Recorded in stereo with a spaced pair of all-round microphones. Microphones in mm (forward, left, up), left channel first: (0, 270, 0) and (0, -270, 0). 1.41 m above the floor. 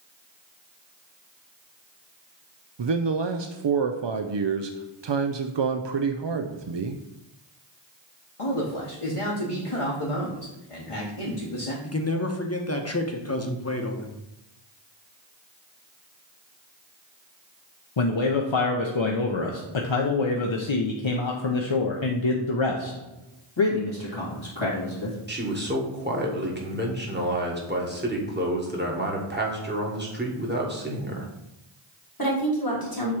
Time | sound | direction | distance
2.8 | a man speaking | 55° right (ahead or behind) | 0.5 m
8.4 | a man speaking | 70° left (ahead or behind) | 1.0 m
11.8 | a man speaking | 30° left (ahead or behind) | 0.9 m
18.0 | a man speaking | 60° left (ahead or behind) | 0.6 m
23.6 | a man speaking | 55° left (ahead or behind) | 2 m
25.3 | a man speaking | 20° right (ahead or behind) | 1.4 m
32.2 | a woman speaking | 40° left (ahead or behind) | 2 m